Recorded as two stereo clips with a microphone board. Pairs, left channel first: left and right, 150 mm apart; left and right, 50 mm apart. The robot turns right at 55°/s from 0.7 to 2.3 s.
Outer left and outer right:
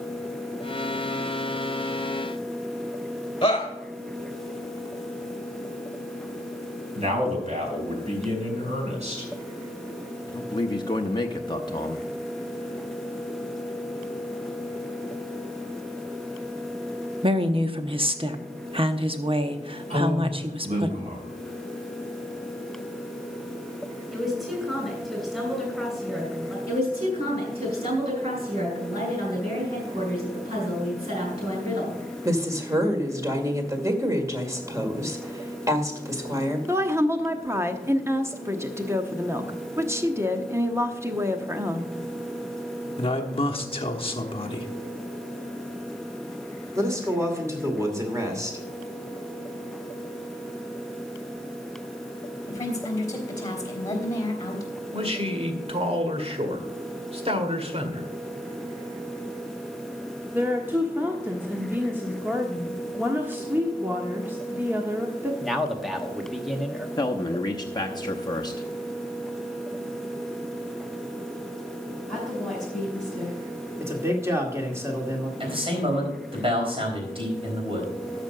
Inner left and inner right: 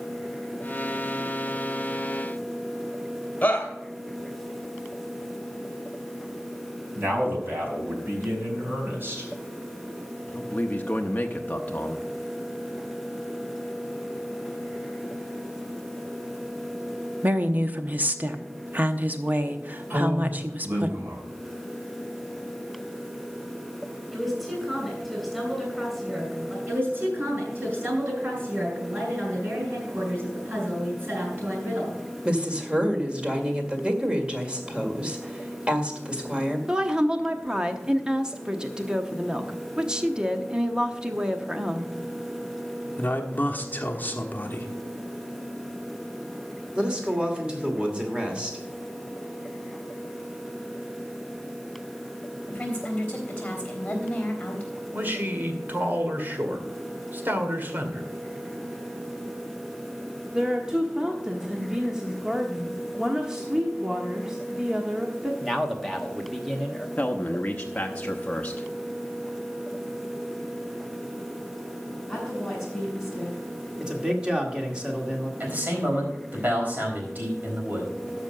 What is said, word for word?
Ah! Now the battle would begin in earnest. I don't believe he's going to make it, thought Tom. Mary knew from his step and his way how oh, much he was put. It was too comic to have stumbled across Europe. It was too comic to have stumbled across Europe and lighted on the very headquarters of the puzzle we'd set out to unriddle. Missus Hurd is dining at the vicarage, I suppose, asked the squire. So I humbled my pride and asked Bridget to go for the milk, which she did in a lofty way of her own. And I must tell somebody. Let us go off into the woods and rest. The prince undertook the task and led the mare out. Was she tall or short, stout or slender? There are two fountains in Venus's garden, one of sweet waters, the other of bitter. Now the battle would begin in earnest. Feldman reached Baxter first. How'd the boys beat the stick? It's a big job getting settled in. At the same moment, the bell sounded deep in the wood.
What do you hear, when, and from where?
3.4 s a shout: 30° left (ahead or behind), 2.5 m
7.0 s a man speaking: 50° right (ahead or behind), 4 m
10.3 s a man speaking: 30° left (ahead or behind), 0.8 m
17.2 s a woman speaking: 35° right (ahead or behind), 0.9 m
19.9 s a man speaking: 45° right (ahead or behind), 3.5 m
24.1 s a woman speaking: centre (ahead or behind), 3 m
26.7 s a woman speaking: 40° right (ahead or behind), 6.5 m
32.2 s a woman speaking: 20° right (ahead or behind), 1.8 m
36.7 s a woman speaking: 20° right (ahead or behind), 1.0 m
43.0 s a man speaking: 35° left (ahead or behind), 1.3 m
46.8 s a man speaking: 20° right (ahead or behind), 2.5 m
52.5 s a woman speaking: 25° left (ahead or behind), 3.5 m
54.9 s a man speaking: 40° right (ahead or behind), 1.8 m
60.3 s a woman speaking: 15° right (ahead or behind), 1.0 m
65.4 s a man speaking: centre (ahead or behind), 1.1 m
67.0 s a man speaking: 25° left (ahead or behind), 0.9 m
72.1 s a woman speaking: 5° right (ahead or behind), 5 m
73.8 s a man speaking: 20° right (ahead or behind), 2.0 m
75.4 s a man speaking: 35° right (ahead or behind), 4.5 m